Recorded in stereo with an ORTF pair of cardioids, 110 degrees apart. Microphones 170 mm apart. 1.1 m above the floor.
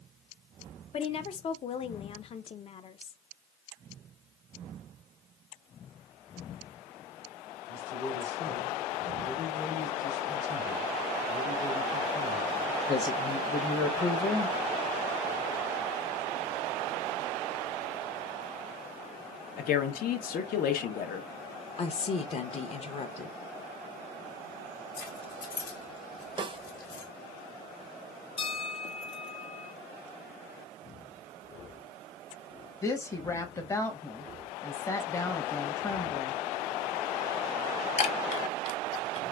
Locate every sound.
0.9 s a woman speaking: 35° left, 0.5 m
7.7 s a man speaking: 55° left, 1.3 m
12.9 s a man speaking: 25° left, 0.8 m
19.6 s a woman speaking: 60° left, 0.7 m
21.8 s a woman speaking: 40° left, 0.7 m
25.0 s keys jangling: 65° left, 1.1 m
26.4 s a snare drum: 30° right, 0.6 m
28.4 s a bell: 35° left, 0.6 m
32.8 s a woman speaking: 20° left, 0.8 m
38.0 s a chime: 40° left, 0.6 m